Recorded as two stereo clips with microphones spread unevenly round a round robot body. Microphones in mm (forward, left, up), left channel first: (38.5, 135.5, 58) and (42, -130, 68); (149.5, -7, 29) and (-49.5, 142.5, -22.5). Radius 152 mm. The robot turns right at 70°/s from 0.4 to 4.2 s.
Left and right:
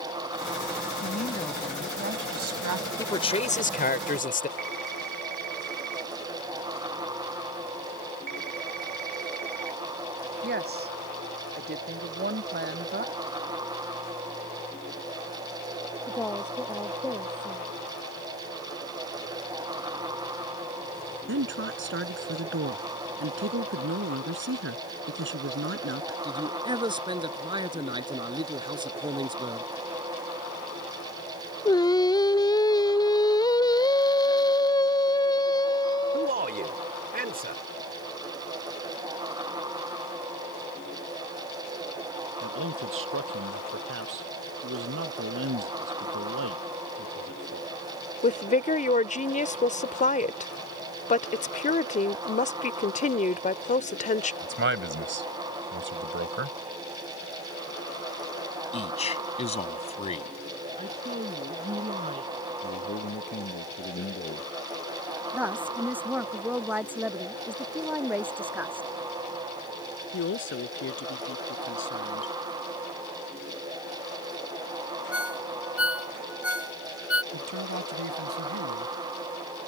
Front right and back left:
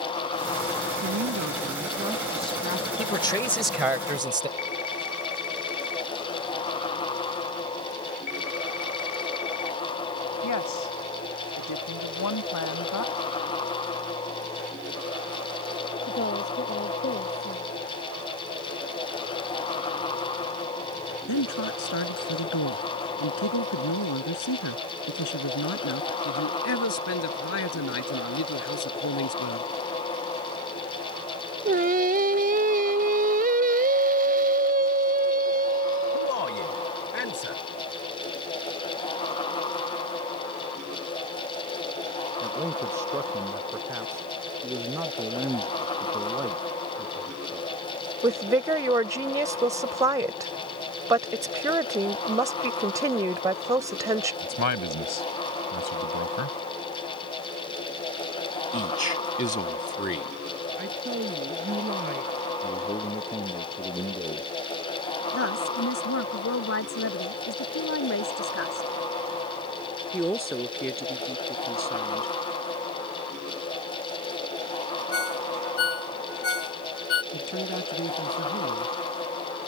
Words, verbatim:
He portrays his characters instead. Yes, I did think of one plan, but... Then Trot started for the door, and Tiggle could no longer see her, because she was not up. Did you ever spend a quieter night in our little house at Holmingsburg? Who are you? Answer. At length it struck him that perhaps it was not the lenses, but the light that they had felt. With vigor your genius will supply it, but its purity must be continued by close attention. It's my business, answered the broker. Each is all three. I tell you, you lie. He was holding the candle to the window. Thus, in this work of worldwide celebrity, is the feline race discussed. He also appeared to be deeply concerned. It turned out to be from Sahara.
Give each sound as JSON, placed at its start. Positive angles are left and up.
{"t": 1.0, "sound": "a woman speaking", "azimuth_deg": 140}
{"t": 3.0, "sound": "a man speaking", "azimuth_deg": 25}
{"t": 4.6, "sound": "a phone ringing", "azimuth_deg": -80}
{"t": 10.4, "sound": "a woman speaking", "azimuth_deg": -35}
{"t": 16.1, "sound": "a woman speaking", "azimuth_deg": 10}
{"t": 21.3, "sound": "a woman speaking", "azimuth_deg": -45}
{"t": 26.2, "sound": "a man speaking", "azimuth_deg": -15}
{"t": 31.6, "sound": "singing", "azimuth_deg": 155}
{"t": 36.1, "sound": "a man speaking", "azimuth_deg": -65}
{"t": 42.4, "sound": "a man speaking", "azimuth_deg": -135}
{"t": 48.2, "sound": "a woman speaking", "azimuth_deg": 105}
{"t": 54.4, "sound": "a man speaking", "azimuth_deg": -55}
{"t": 58.7, "sound": "a man speaking", "azimuth_deg": 25}
{"t": 60.8, "sound": "a woman speaking", "azimuth_deg": -155}
{"t": 62.6, "sound": "a man speaking", "azimuth_deg": 35}
{"t": 65.3, "sound": "a woman speaking", "azimuth_deg": -5}
{"t": 70.1, "sound": "a woman speaking", "azimuth_deg": 45}
{"t": 75.1, "sound": "a ringtone", "azimuth_deg": -5}
{"t": 77.3, "sound": "a man speaking", "azimuth_deg": -90}